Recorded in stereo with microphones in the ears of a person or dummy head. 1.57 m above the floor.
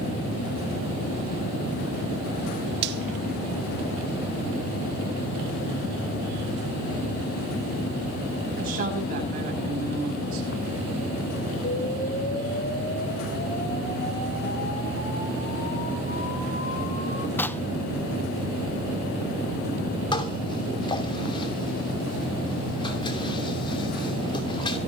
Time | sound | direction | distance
2.8 | frying | 65° right (ahead or behind) | 1.1 m
8.6 | a woman speaking | 45° right (ahead or behind) | 9.5 m
11.6 | an explosion | 55° left (ahead or behind) | 6 m
17.4 | knocking | 10° left (ahead or behind) | 0.7 m
20.1 | dishes clattering | 25° left (ahead or behind) | 3 m